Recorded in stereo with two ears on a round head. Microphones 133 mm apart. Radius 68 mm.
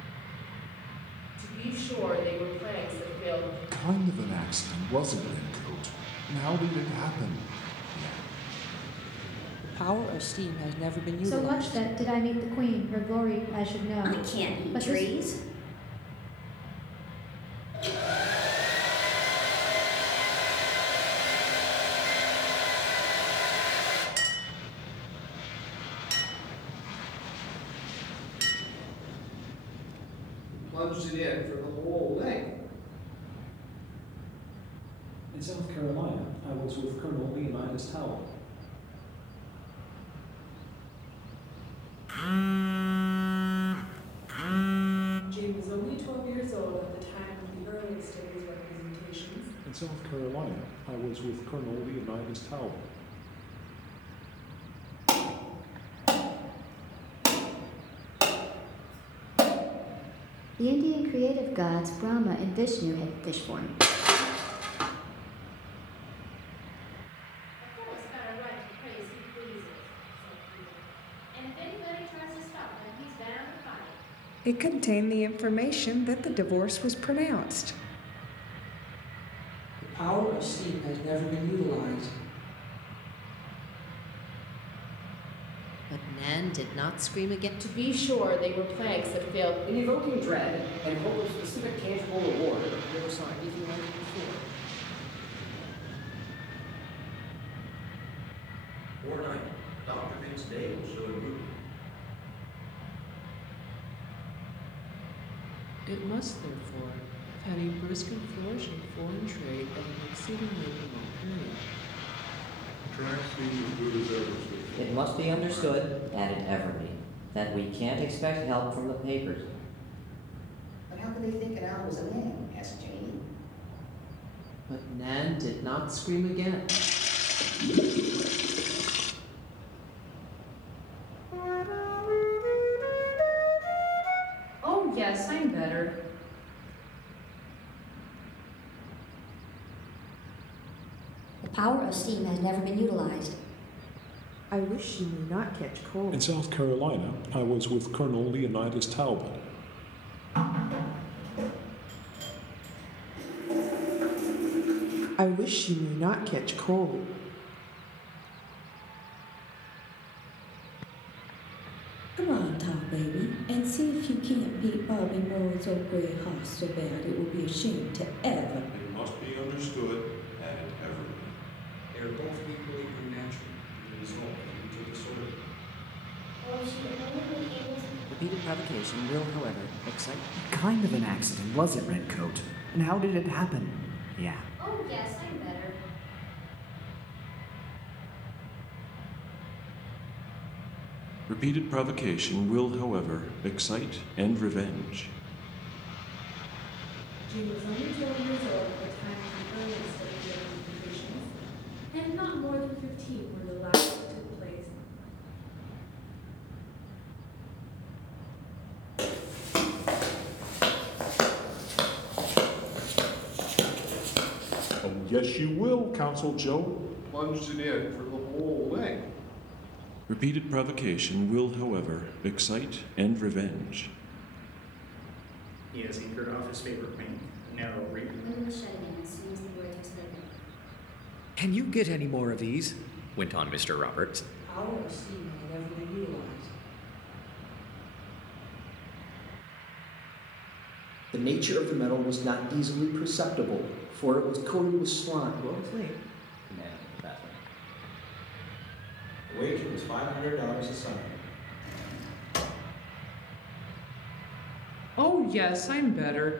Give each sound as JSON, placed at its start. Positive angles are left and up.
{"t": 1.4, "sound": "a woman speaking", "side_deg": 15, "distance_m": 4.0}
{"t": 3.5, "sound": "a man speaking", "side_deg": -30, "distance_m": 1.0}
{"t": 9.6, "sound": "a woman speaking", "side_deg": 35, "distance_m": 0.5}
{"t": 11.2, "sound": "a woman speaking", "side_deg": -5, "distance_m": 1.0}
{"t": 14.0, "sound": "a woman speaking", "side_deg": 65, "distance_m": 2.0}
{"t": 17.7, "sound": "a hair dryer", "side_deg": 85, "distance_m": 1.5}
{"t": 24.2, "sound": "a clink", "side_deg": -70, "distance_m": 2.0}
{"t": 30.5, "sound": "a man speaking", "side_deg": 65, "distance_m": 2.5}
{"t": 35.3, "sound": "a man speaking", "side_deg": -35, "distance_m": 1.7}
{"t": 42.1, "sound": "a phone buzzing", "side_deg": 0, "distance_m": 0.5}
{"t": 45.3, "sound": "a woman speaking", "side_deg": 35, "distance_m": 4.0}
{"t": 49.6, "sound": "a man speaking", "side_deg": -5, "distance_m": 0.8}
{"t": 55.1, "sound": "an alarm", "side_deg": -25, "distance_m": 2.5}
{"t": 60.6, "sound": "a woman speaking", "side_deg": -20, "distance_m": 0.8}
{"t": 63.8, "sound": "crushing", "side_deg": -10, "distance_m": 0.8}
{"t": 67.6, "sound": "a woman speaking", "side_deg": 30, "distance_m": 4.5}
{"t": 74.5, "sound": "a woman speaking", "side_deg": 55, "distance_m": 0.6}
{"t": 79.8, "sound": "a woman speaking", "side_deg": 35, "distance_m": 3.0}
{"t": 85.9, "sound": "a woman speaking", "side_deg": 50, "distance_m": 0.7}
{"t": 87.6, "sound": "a woman speaking", "side_deg": 35, "distance_m": 1.7}
{"t": 89.7, "sound": "a man speaking", "side_deg": -35, "distance_m": 4.5}
{"t": 92.8, "sound": "a man speaking", "side_deg": -35, "distance_m": 1.3}
{"t": 99.0, "sound": "a man speaking", "side_deg": -65, "distance_m": 5.5}
{"t": 105.9, "sound": "a woman speaking", "side_deg": 60, "distance_m": 1.1}
{"t": 112.8, "sound": "a man speaking", "side_deg": 75, "distance_m": 2.0}
{"t": 114.8, "sound": "a man speaking", "side_deg": -40, "distance_m": 1.0}
{"t": 120.9, "sound": "a man speaking", "side_deg": 60, "distance_m": 5.0}
{"t": 124.7, "sound": "a woman speaking", "side_deg": -25, "distance_m": 1.1}
{"t": 126.7, "sound": "a toilet flushing", "side_deg": 50, "distance_m": 0.5}
{"t": 131.3, "sound": "a flute", "side_deg": 20, "distance_m": 0.7}
{"t": 134.6, "sound": "a woman speaking", "side_deg": -20, "distance_m": 4.0}
{"t": 141.4, "sound": "a woman speaking", "side_deg": 30, "distance_m": 1.5}
{"t": 144.5, "sound": "a woman speaking", "side_deg": -15, "distance_m": 0.7}
{"t": 146.1, "sound": "a man speaking", "side_deg": -40, "distance_m": 0.7}
{"t": 150.3, "sound": "a running tap", "side_deg": -50, "distance_m": 1.0}
{"t": 155.2, "sound": "a woman speaking", "side_deg": -30, "distance_m": 0.8}
{"t": 162.2, "sound": "a woman speaking", "side_deg": 40, "distance_m": 1.6}
{"t": 168.7, "sound": "a man speaking", "side_deg": 55, "distance_m": 2.5}
{"t": 171.9, "sound": "a man speaking", "side_deg": 65, "distance_m": 3.0}
{"t": 176.4, "sound": "a woman speaking", "side_deg": -35, "distance_m": 4.0}
{"t": 178.1, "sound": "a man speaking", "side_deg": 15, "distance_m": 0.7}
{"t": 180.4, "sound": "a man speaking", "side_deg": -10, "distance_m": 0.8}
{"t": 184.6, "sound": "a woman speaking", "side_deg": -30, "distance_m": 4.5}
{"t": 191.3, "sound": "a man speaking", "side_deg": -5, "distance_m": 0.6}
{"t": 197.3, "sound": "a woman speaking", "side_deg": 75, "distance_m": 2.0}
{"t": 203.7, "sound": "a snare drum", "side_deg": 30, "distance_m": 0.5}
{"t": 209.0, "sound": "footsteps", "side_deg": 20, "distance_m": 4.5}
{"t": 214.8, "sound": "a man speaking", "side_deg": 30, "distance_m": 1.1}
{"t": 216.9, "sound": "a man speaking", "side_deg": 5, "distance_m": 1.7}
{"t": 220.1, "sound": "a man speaking", "side_deg": -50, "distance_m": 0.6}
{"t": 225.7, "sound": "a man speaking", "side_deg": -85, "distance_m": 2.5}
{"t": 228.2, "sound": "a woman speaking", "side_deg": 75, "distance_m": 3.0}
{"t": 231.4, "sound": "a man speaking", "side_deg": 60, "distance_m": 0.5}
{"t": 234.3, "sound": "a woman speaking", "side_deg": 35, "distance_m": 4.0}
{"t": 241.1, "sound": "a man speaking", "side_deg": -30, "distance_m": 1.3}
{"t": 245.4, "sound": "a man speaking", "side_deg": -15, "distance_m": 0.8}
{"t": 249.3, "sound": "a man speaking", "side_deg": 35, "distance_m": 4.0}
{"t": 251.6, "sound": "a drawer", "side_deg": 65, "distance_m": 1.2}
{"t": 255.0, "sound": "a woman speaking", "side_deg": 60, "distance_m": 0.7}